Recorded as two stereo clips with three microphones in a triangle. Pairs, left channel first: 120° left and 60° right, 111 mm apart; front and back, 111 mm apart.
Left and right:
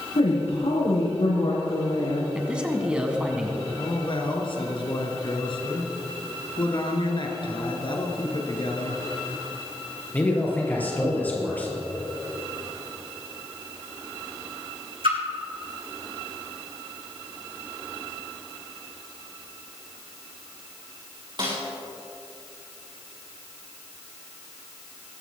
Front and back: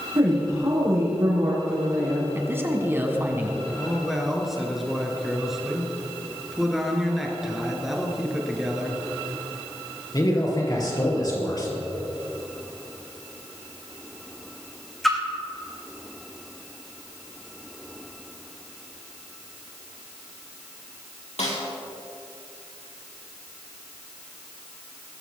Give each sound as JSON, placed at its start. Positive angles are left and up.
{"t": 0.1, "sound": "a woman speaking", "azimuth_deg": 130, "distance_m": 6.5}
{"t": 2.4, "sound": "a man speaking", "azimuth_deg": -135, "distance_m": 1.9}
{"t": 3.8, "sound": "a man speaking", "azimuth_deg": 90, "distance_m": 3.0}
{"t": 10.1, "sound": "a man speaking", "azimuth_deg": 50, "distance_m": 4.5}
{"t": 15.0, "sound": "a splash", "azimuth_deg": -90, "distance_m": 6.0}
{"t": 21.4, "sound": "a snare drum", "azimuth_deg": -15, "distance_m": 5.5}